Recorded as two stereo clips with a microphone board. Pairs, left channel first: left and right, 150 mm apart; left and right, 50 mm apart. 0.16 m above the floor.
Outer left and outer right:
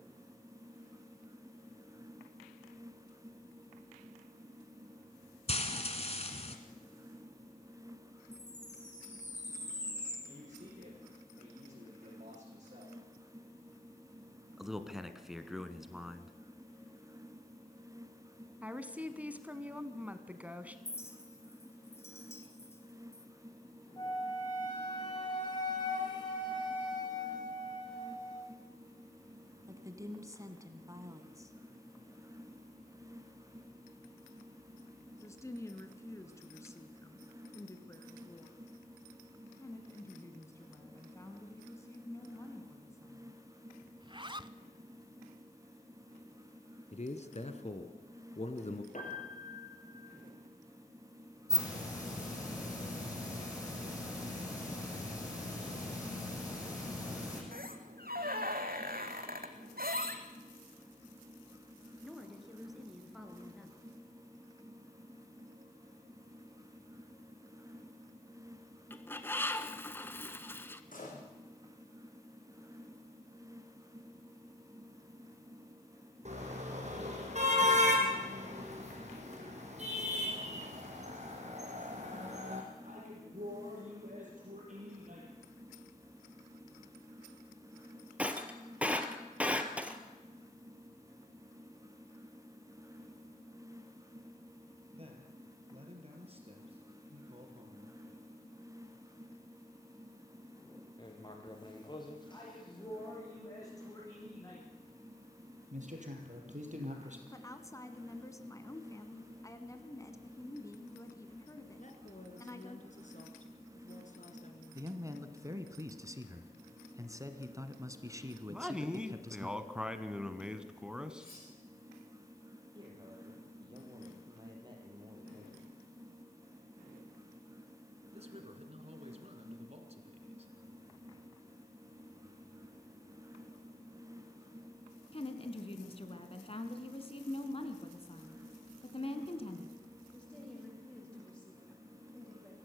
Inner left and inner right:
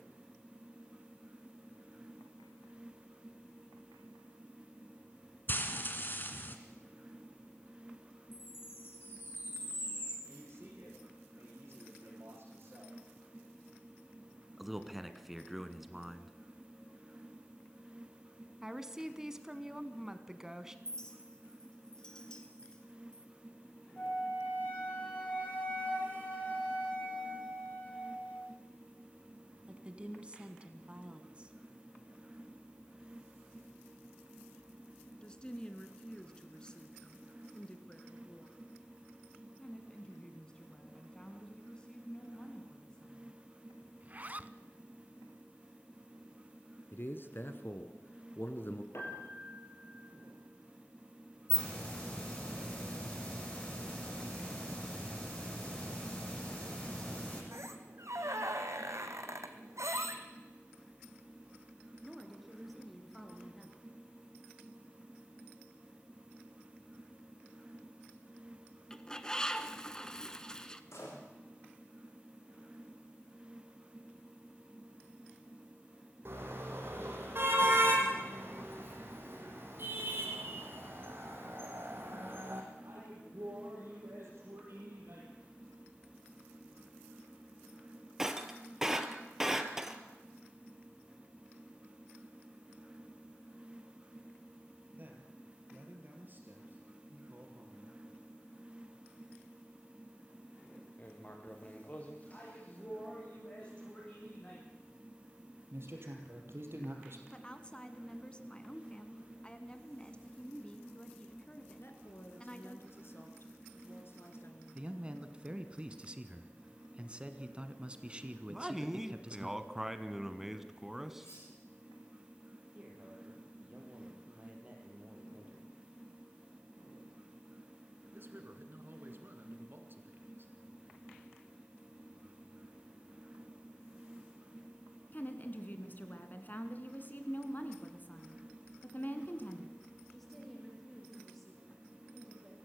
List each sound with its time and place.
5.5 s frying: 45° left (ahead or behind), 1.9 m
8.3 s a chime: 50° left (ahead or behind), 10 m
10.2 s a man speaking: 50° right (ahead or behind), 9 m
14.6 s a man speaking: centre (ahead or behind), 1.4 m
18.6 s a woman speaking: 10° right (ahead or behind), 1.0 m
20.9 s a clink: 15° left (ahead or behind), 2 m
24.0 s a flute: 30° left (ahead or behind), 4 m
29.7 s a woman speaking: 20° right (ahead or behind), 1.5 m
35.2 s a woman speaking: 20° left (ahead or behind), 1.7 m
39.6 s a woman speaking: 20° left (ahead or behind), 1.6 m
44.0 s a zipper: 35° right (ahead or behind), 0.6 m
46.9 s a man speaking: 50° left (ahead or behind), 1.4 m
48.9 s a piano: 60° left (ahead or behind), 4.5 m
51.5 s a hiss: 20° left (ahead or behind), 8 m
57.5 s a squeak: 80° right, 1.8 m
62.0 s a woman speaking: centre (ahead or behind), 2.5 m
68.9 s a bird: 15° left (ahead or behind), 0.9 m
70.9 s a door slam: 65° left (ahead or behind), 7 m
76.2 s a car horn: 50° right (ahead or behind), 4 m
82.8 s a man speaking: 55° right (ahead or behind), 5.5 m
88.2 s breaking glass: 10° right (ahead or behind), 1.5 m
94.9 s a man speaking: 40° right (ahead or behind), 4 m
101.0 s writing: 30° left (ahead or behind), 4 m
102.3 s a man speaking: 25° left (ahead or behind), 8 m
105.7 s a man speaking: 55° right (ahead or behind), 4 m
107.3 s a woman speaking: 20° left (ahead or behind), 1.5 m
111.8 s a woman speaking: 55° left (ahead or behind), 2.5 m
114.8 s a man speaking: 20° right (ahead or behind), 1.3 m
118.5 s a man speaking: 5° right (ahead or behind), 1.2 m
121.2 s cutlery clinking: 85° left, 7 m
122.8 s a man speaking: 30° right (ahead or behind), 4.5 m
128.1 s a man speaking: 45° right (ahead or behind), 2 m
135.1 s a woman speaking: 40° left (ahead or behind), 1.9 m
140.1 s a woman speaking: 5° left (ahead or behind), 8 m